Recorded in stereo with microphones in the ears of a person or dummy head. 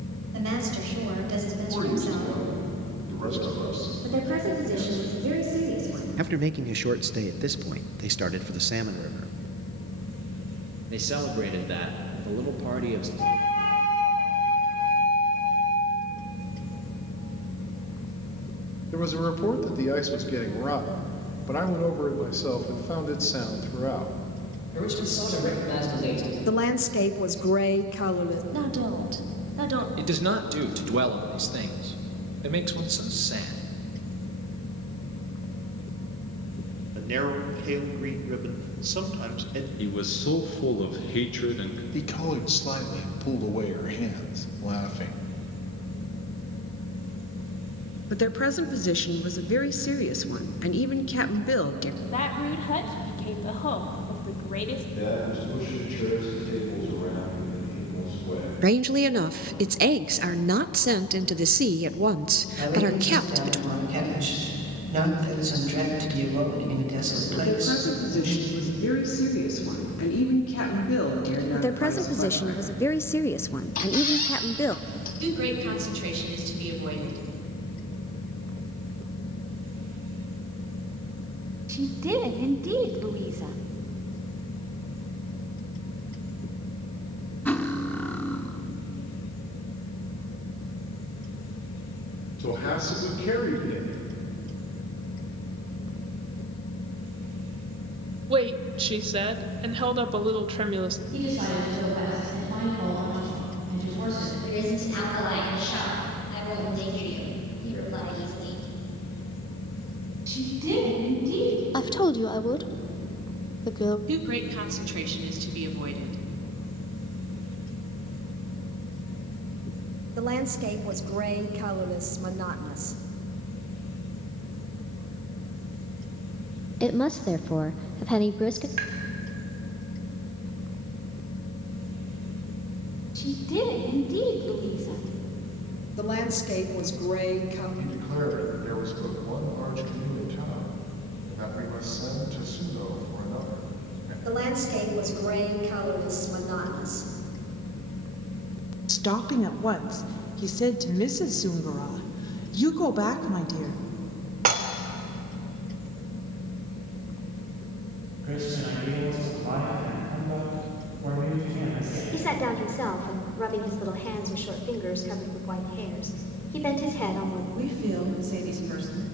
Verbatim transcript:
The master, sure, does his best for himself. Well. The rest of us. But their present position yes. is a very serious one. After making a short stay at this point, they started for the Salmon River. They celebrated that with a little party of... There was a report that the ice was getting rotten, but I went over it myself and found it sound throughout. Richard Sauter recognized the late. The landscape was gray, colorless. Now don't. Now don't. It does not do to dwell on these things. It makes one so sad. A narrow, pale green ribbon, sometimes it... He was so full of hatred and... He colored slightly and pulled away her hands, laughing. But their present position was a very serious one, and even Captain Bill did. That rude hut became the home of the greatest... Dad was pushing chairs and tables around in the square. Strangely enough, its eggs are not sent into the sea at once, but are kept between cabins. None that is undreamt to be alone in a desolate place. Their present position was a very serious one, and even Captain Bill dared not... Their present position was a very serious one, and even Captain Bill... Too great concentration is to be avoided. She did, indeed, Louisa. So Hassan carried him. Wait, she said, and held up a little tremulous... He decided to go west and find Paul and to horse it. There isn't an alkali in the shop. I won't take you. He replied easily. She did, indeed. I've told you I would. The girl... Too great concentration is to be avoided. The landscape was gray, colorless, monotonous. It must, therefore, have had a brisk... She did, indeed, Louisa. The landscape was gray, colorless. He declared that there was but one large canoe in town, and that we must send Tetsuno for another. The landscape was gray, colorless, monotonous. Stopping at once, he said to Missus Zungara, "You go back, my dear." He sat down himself, and rubbing his little hands with short fingers covered with white hairs, he bent his head on one. We feel, Sadie's person,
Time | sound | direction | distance
0.3 | a woman speaking | 80° right | 7 m
1.7 | a man speaking | 40° right (ahead or behind) | 8 m
4.0 | a woman speaking | 85° right | 3 m
6.2 | a man speaking | 50° right (ahead or behind) | 0.8 m
10.9 | a man speaking | 60° right (ahead or behind) | 1.6 m
13.2 | a flute | 45° left (ahead or behind) | 3 m
18.9 | a man speaking | 15° left (ahead or behind) | 2 m
24.7 | a man speaking | 40° left (ahead or behind) | 6 m
26.5 | a woman speaking | 65° left (ahead or behind) | 1.0 m
28.5 | a woman speaking | 75° right (ahead or behind) | 2.5 m
30.0 | a man speaking | 65° right (ahead or behind) | 1.8 m
37.0 | a man speaking | 50° right (ahead or behind) | 2 m
39.8 | a man speaking | 65° left (ahead or behind) | 1.3 m
41.9 | a man speaking | 35° left (ahead or behind) | 2 m
48.1 | a woman speaking | 65° left (ahead or behind) | 1.2 m
52.0 | a woman speaking | 40° left (ahead or behind) | 2.5 m
55.0 | a man speaking | 50° left (ahead or behind) | 5.5 m
58.6 | a woman speaking | 45° right (ahead or behind) | 0.7 m
62.6 | a man speaking | 45° right (ahead or behind) | 6 m
67.3 | a woman speaking | 80° left | 2.5 m
71.5 | a woman speaking | 15° left (ahead or behind) | 0.6 m
73.8 | a squeak | 45° left (ahead or behind) | 1.9 m
75.2 | a woman speaking | 80° right | 6 m
81.7 | a woman speaking | 15° right (ahead or behind) | 1.6 m
87.5 | cutlery clinking | 5° left (ahead or behind) | 1.4 m
92.4 | a man speaking | 50° left (ahead or behind) | 3 m
98.3 | a woman speaking | 30° right (ahead or behind) | 1.2 m
101.1 | a woman speaking | 40° right (ahead or behind) | 7 m
104.4 | a woman speaking | 25° left (ahead or behind) | 10 m
110.3 | a woman speaking | 20° right (ahead or behind) | 9.5 m
111.7 | a woman speaking | 25° left (ahead or behind) | 0.8 m
114.1 | a woman speaking | 80° right | 3 m
120.2 | a woman speaking | 55° right (ahead or behind) | 1.7 m
126.8 | a woman speaking | 5° left (ahead or behind) | 0.5 m
128.8 | tapping | 50° right (ahead or behind) | 2.5 m
133.2 | a woman speaking | 20° left (ahead or behind) | 3.5 m
136.0 | a woman speaking | 40° left (ahead or behind) | 3 m
137.8 | a man speaking | 60° right (ahead or behind) | 7 m
144.2 | a woman speaking | 85° right | 6 m
148.9 | a woman speaking | 25° left (ahead or behind) | 1.4 m
154.4 | dishes clattering | 50° right (ahead or behind) | 1.4 m
158.2 | a man speaking | 50° right (ahead or behind) | 7.5 m
162.1 | a woman speaking | 10° left (ahead or behind) | 3 m
167.5 | a woman speaking | 55° right (ahead or behind) | 6.5 m